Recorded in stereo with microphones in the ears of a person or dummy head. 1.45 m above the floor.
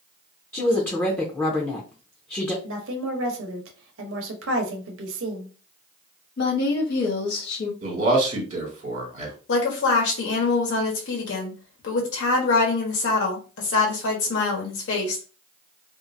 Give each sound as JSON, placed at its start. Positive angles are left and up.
{"t": 0.5, "sound": "a woman speaking", "side_deg": 10, "distance_m": 0.5}
{"t": 2.6, "sound": "a woman speaking", "side_deg": -75, "distance_m": 0.9}
{"t": 6.4, "sound": "a woman speaking", "side_deg": 70, "distance_m": 1.3}
{"t": 7.8, "sound": "a man speaking", "side_deg": -30, "distance_m": 1.4}
{"t": 9.5, "sound": "a woman speaking", "side_deg": 80, "distance_m": 1.1}